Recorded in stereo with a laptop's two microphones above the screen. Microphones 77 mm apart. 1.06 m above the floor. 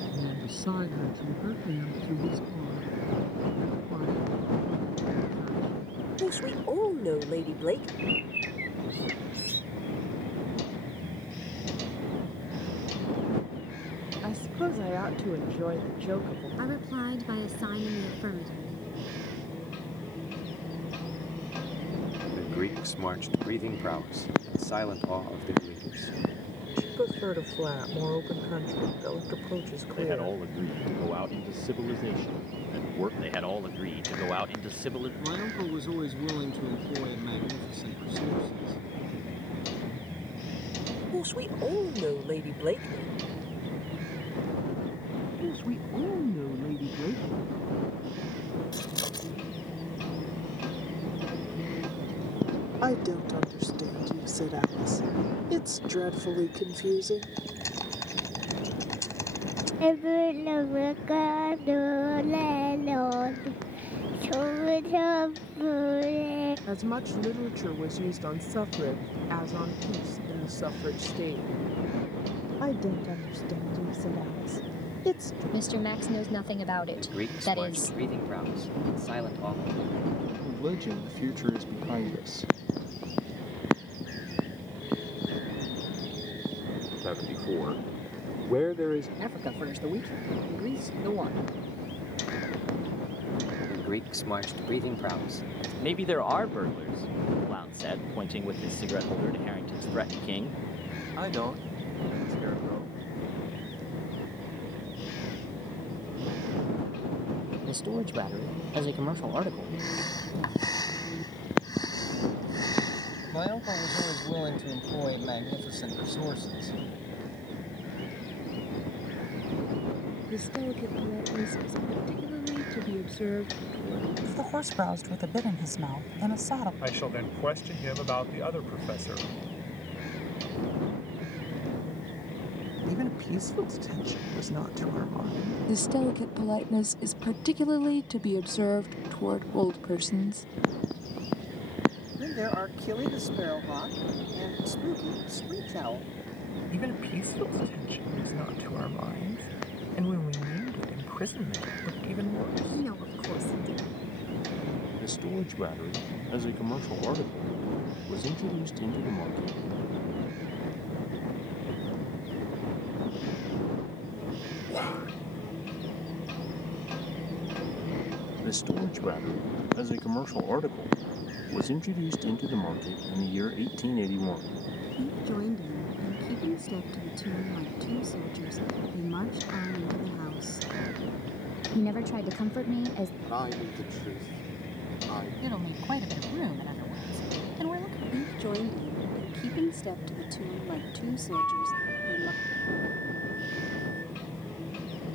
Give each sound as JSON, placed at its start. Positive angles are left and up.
{"t": 0.1, "sound": "a woman speaking", "side_deg": -70}
{"t": 6.2, "sound": "a woman speaking", "side_deg": 35}
{"t": 8.0, "sound": "a bird", "side_deg": -30}
{"t": 14.2, "sound": "a woman speaking", "side_deg": -15}
{"t": 16.6, "sound": "a woman speaking", "side_deg": -60}
{"t": 22.4, "sound": "a man speaking", "side_deg": 40}
{"t": 26.8, "sound": "a woman speaking", "side_deg": -40}
{"t": 30.0, "sound": "a man speaking", "side_deg": -60}
{"t": 33.2, "sound": "a man speaking", "side_deg": -20}
{"t": 35.2, "sound": "a man speaking", "side_deg": -85}
{"t": 41.1, "sound": "a woman speaking", "side_deg": -30}
{"t": 45.4, "sound": "a woman speaking", "side_deg": 20}
{"t": 48.7, "sound": "scissors", "side_deg": 65}
{"t": 52.8, "sound": "a woman speaking", "side_deg": -60}
{"t": 57.2, "sound": "typing on a keyboard", "side_deg": 40}
{"t": 59.8, "sound": "singing", "side_deg": -20}
{"t": 66.7, "sound": "a woman speaking", "side_deg": -50}
{"t": 72.6, "sound": "a woman speaking", "side_deg": 50}
{"t": 75.5, "sound": "a woman speaking", "side_deg": 70}
{"t": 77.0, "sound": "a man speaking", "side_deg": 5}
{"t": 80.3, "sound": "a man speaking", "side_deg": -55}
{"t": 87.0, "sound": "a man speaking", "side_deg": -10}
{"t": 89.2, "sound": "a man speaking", "side_deg": -65}
{"t": 93.7, "sound": "a man speaking", "side_deg": 55}
{"t": 95.8, "sound": "a man speaking", "side_deg": 20}
{"t": 101.2, "sound": "a man speaking", "side_deg": -55}
{"t": 107.7, "sound": "a man speaking", "side_deg": -75}
{"t": 109.8, "sound": "breathing", "side_deg": 60}
{"t": 113.3, "sound": "a man speaking", "side_deg": 70}
{"t": 120.3, "sound": "a woman speaking", "side_deg": 15}
{"t": 124.2, "sound": "a woman speaking", "side_deg": -40}
{"t": 126.8, "sound": "a man speaking", "side_deg": 35}
{"t": 132.9, "sound": "a woman speaking", "side_deg": -50}
{"t": 135.7, "sound": "a woman speaking", "side_deg": 75}
{"t": 142.2, "sound": "a man speaking", "side_deg": -45}
{"t": 146.7, "sound": "a woman speaking", "side_deg": 20}
{"t": 152.7, "sound": "a woman speaking", "side_deg": 40}
{"t": 155.0, "sound": "a man speaking", "side_deg": 70}
{"t": 164.7, "sound": "whispering", "side_deg": 35}
{"t": 168.4, "sound": "a man speaking", "side_deg": 50}
{"t": 175.0, "sound": "a woman speaking", "side_deg": 65}
{"t": 181.8, "sound": "a woman speaking", "side_deg": 45}
{"t": 183.2, "sound": "a man speaking", "side_deg": 70}
{"t": 185.4, "sound": "a woman speaking", "side_deg": -60}
{"t": 188.1, "sound": "a woman speaking", "side_deg": 80}
{"t": 191.3, "sound": "a flute", "side_deg": 30}